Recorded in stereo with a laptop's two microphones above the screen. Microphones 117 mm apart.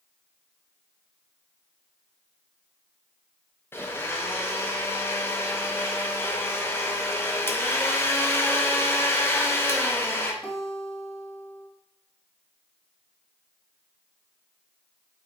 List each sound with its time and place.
3.7 s a blender: 20° left (ahead or behind), 0.6 m
10.4 s a guitar: centre (ahead or behind), 1.7 m